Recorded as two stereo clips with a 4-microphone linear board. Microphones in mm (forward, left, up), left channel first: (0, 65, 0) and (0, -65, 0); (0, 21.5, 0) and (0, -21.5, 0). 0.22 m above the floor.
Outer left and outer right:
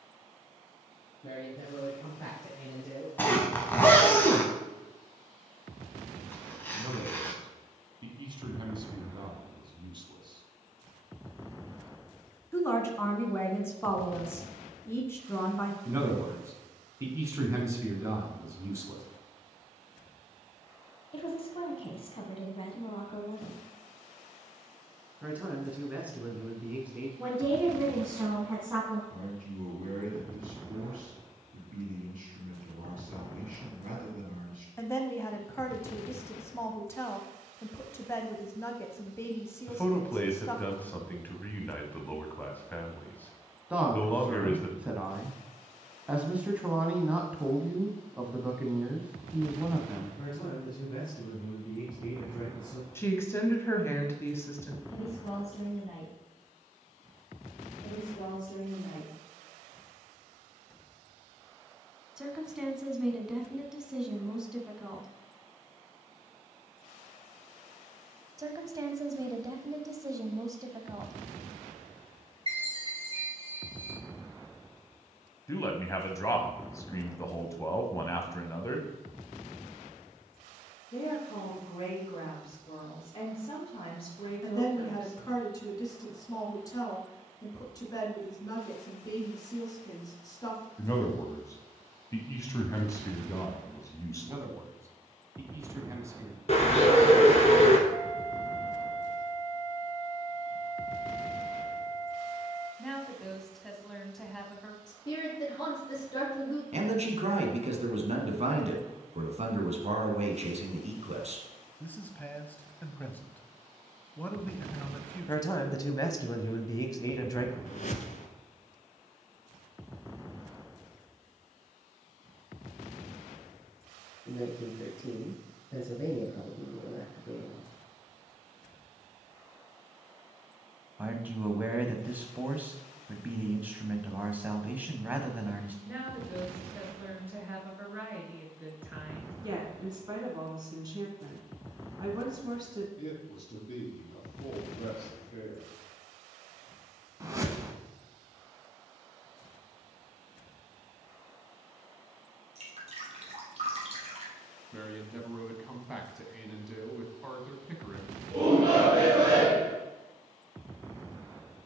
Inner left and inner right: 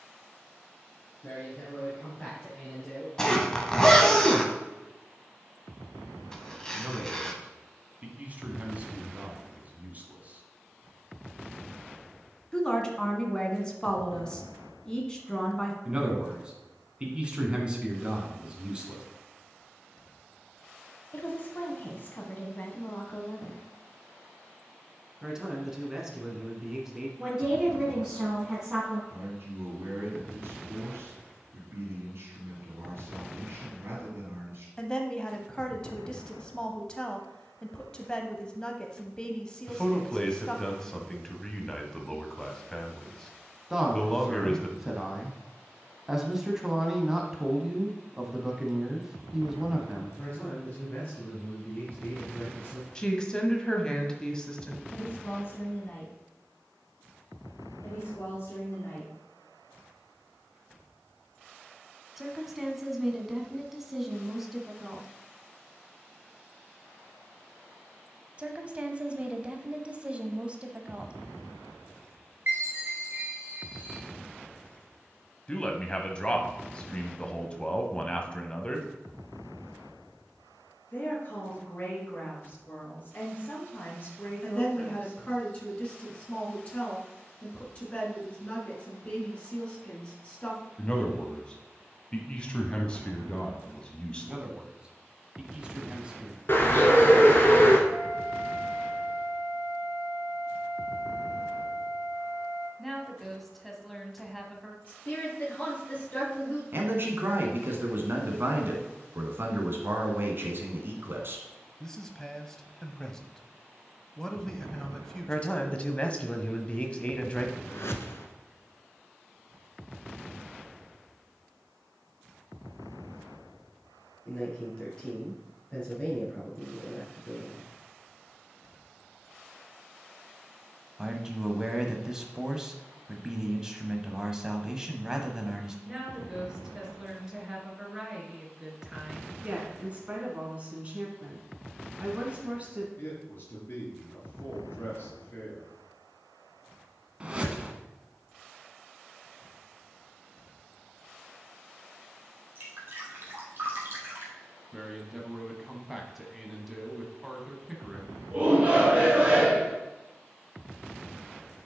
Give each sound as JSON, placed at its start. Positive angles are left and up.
{"t": 1.2, "sound": "a man speaking", "side_deg": 40, "distance_m": 2.5}
{"t": 3.2, "sound": "a zipper", "side_deg": 15, "distance_m": 1.3}
{"t": 6.7, "sound": "a man speaking", "side_deg": -35, "distance_m": 1.7}
{"t": 12.5, "sound": "a woman speaking", "side_deg": 20, "distance_m": 1.8}
{"t": 15.8, "sound": "a man speaking", "side_deg": -20, "distance_m": 2.5}
{"t": 21.1, "sound": "a woman speaking", "side_deg": 40, "distance_m": 1.8}
{"t": 25.2, "sound": "a man speaking", "side_deg": -10, "distance_m": 2.0}
{"t": 27.2, "sound": "a woman speaking", "side_deg": -15, "distance_m": 2.5}
{"t": 29.1, "sound": "a man speaking", "side_deg": -65, "distance_m": 4.5}
{"t": 34.8, "sound": "a woman speaking", "side_deg": 20, "distance_m": 1.0}
{"t": 39.7, "sound": "a man speaking", "side_deg": 15, "distance_m": 1.3}
{"t": 43.7, "sound": "a man speaking", "side_deg": -10, "distance_m": 1.2}
{"t": 50.2, "sound": "a man speaking", "side_deg": 35, "distance_m": 2.0}
{"t": 53.0, "sound": "a woman speaking", "side_deg": 20, "distance_m": 1.3}
{"t": 54.9, "sound": "a woman speaking", "side_deg": 55, "distance_m": 3.0}
{"t": 57.8, "sound": "a woman speaking", "side_deg": 65, "distance_m": 3.0}
{"t": 62.2, "sound": "a woman speaking", "side_deg": -5, "distance_m": 1.6}
{"t": 68.4, "sound": "a woman speaking", "side_deg": -25, "distance_m": 1.1}
{"t": 72.5, "sound": "a chime", "side_deg": -40, "distance_m": 3.0}
{"t": 75.5, "sound": "a man speaking", "side_deg": 25, "distance_m": 1.2}
{"t": 80.9, "sound": "a woman speaking", "side_deg": 45, "distance_m": 4.0}
{"t": 84.4, "sound": "a woman speaking", "side_deg": 25, "distance_m": 3.0}
{"t": 90.8, "sound": "a man speaking", "side_deg": 20, "distance_m": 1.2}
{"t": 94.2, "sound": "a man speaking", "side_deg": -20, "distance_m": 1.4}
{"t": 96.5, "sound": "a bird", "side_deg": 50, "distance_m": 2.0}
{"t": 97.9, "sound": "a flute", "side_deg": 60, "distance_m": 2.0}
{"t": 102.8, "sound": "a woman speaking", "side_deg": 0, "distance_m": 1.7}
{"t": 104.9, "sound": "a woman speaking", "side_deg": 30, "distance_m": 4.0}
{"t": 106.7, "sound": "a man speaking", "side_deg": -55, "distance_m": 1.8}
{"t": 111.8, "sound": "a man speaking", "side_deg": 15, "distance_m": 0.9}
{"t": 115.3, "sound": "a man speaking", "side_deg": 25, "distance_m": 1.1}
{"t": 117.7, "sound": "a whoosh", "side_deg": 65, "distance_m": 1.0}
{"t": 124.2, "sound": "a man speaking", "side_deg": 20, "distance_m": 4.0}
{"t": 131.0, "sound": "a man speaking", "side_deg": -15, "distance_m": 1.2}
{"t": 135.8, "sound": "a woman speaking", "side_deg": -15, "distance_m": 2.5}
{"t": 139.4, "sound": "a woman speaking", "side_deg": -30, "distance_m": 2.5}
{"t": 143.0, "sound": "a man speaking", "side_deg": 50, "distance_m": 4.0}
{"t": 147.2, "sound": "a whoosh", "side_deg": -25, "distance_m": 1.3}
{"t": 152.6, "sound": "dripping", "side_deg": -50, "distance_m": 2.5}
{"t": 154.7, "sound": "a man speaking", "side_deg": -5, "distance_m": 1.3}
{"t": 158.3, "sound": "a shout", "side_deg": -30, "distance_m": 2.5}